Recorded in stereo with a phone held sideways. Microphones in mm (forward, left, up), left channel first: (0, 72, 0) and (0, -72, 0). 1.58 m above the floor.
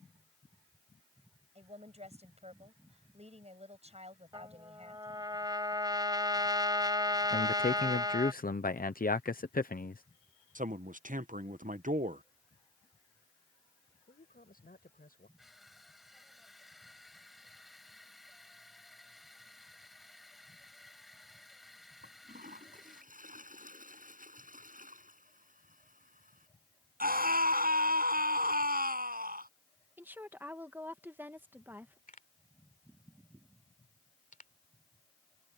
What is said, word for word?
A woman dressed in purple, leading a little child without any hat. From the taking of Jerusalem by Antiochus Epiphanes. Someone was tampering with my door. Will you promise not to press one? In short, I will go off to Venice to buy.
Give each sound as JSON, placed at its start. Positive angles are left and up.
{"t": 1.6, "sound": "a woman speaking", "side_deg": -45}
{"t": 4.3, "sound": "a trumpet", "side_deg": -25}
{"t": 7.3, "sound": "a man speaking", "side_deg": 80}
{"t": 10.6, "sound": "a man speaking", "side_deg": -65}
{"t": 14.1, "sound": "a man speaking", "side_deg": 90}
{"t": 15.4, "sound": "crushing", "side_deg": 0}
{"t": 22.0, "sound": "a toilet flushing", "side_deg": -70}
{"t": 27.0, "sound": "a scream", "side_deg": -85}
{"t": 30.0, "sound": "a woman speaking", "side_deg": -15}
{"t": 32.1, "sound": "a pop", "side_deg": 65}